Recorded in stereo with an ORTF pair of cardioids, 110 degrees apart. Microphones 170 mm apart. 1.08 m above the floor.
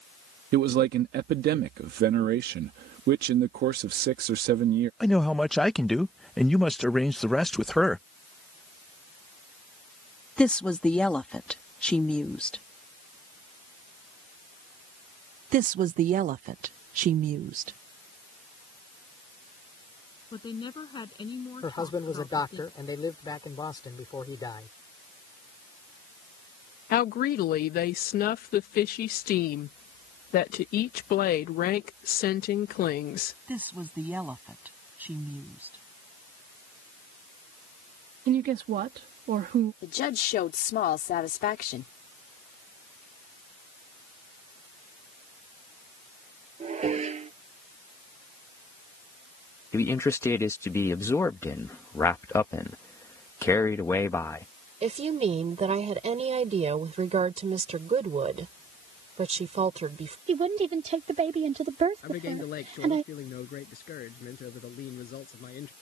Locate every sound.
0.5 s a man speaking: 70° right
5.0 s a man speaking: straight ahead
10.4 s a woman speaking: 5° left
15.5 s a woman speaking: 55° right
20.3 s a woman speaking: 25° left
21.6 s a man speaking: 25° left
26.9 s a woman speaking: 60° left
33.5 s a woman speaking: 10° right
38.3 s a woman speaking: 65° right
39.8 s a woman speaking: 65° left
46.6 s dishes clattering: 40° right
49.7 s a man speaking: 15° left
54.8 s a woman speaking: 40° right
60.3 s a woman speaking: 40° right
62.0 s a man speaking: 60° left